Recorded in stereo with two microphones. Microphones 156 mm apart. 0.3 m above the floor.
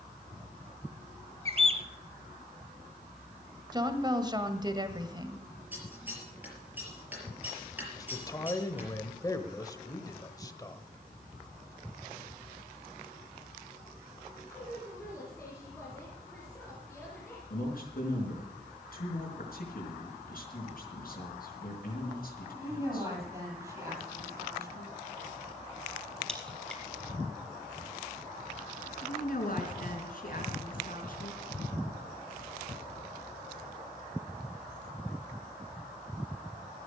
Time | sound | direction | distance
1.4 | a bird | 40° right (ahead or behind) | 1.1 m
3.7 | a woman speaking | 25° right (ahead or behind) | 1.2 m
5.7 | scissors | 10° right (ahead or behind) | 5 m
8.0 | a man speaking | 20° left (ahead or behind) | 1.0 m
14.5 | a woman speaking | 5° left (ahead or behind) | 5 m
17.5 | a man speaking | 60° left (ahead or behind) | 4.5 m
22.5 | a woman speaking | 20° right (ahead or behind) | 10 m
26.3 | a crack | 5° left (ahead or behind) | 3.5 m
29.0 | a woman speaking | 60° left (ahead or behind) | 3 m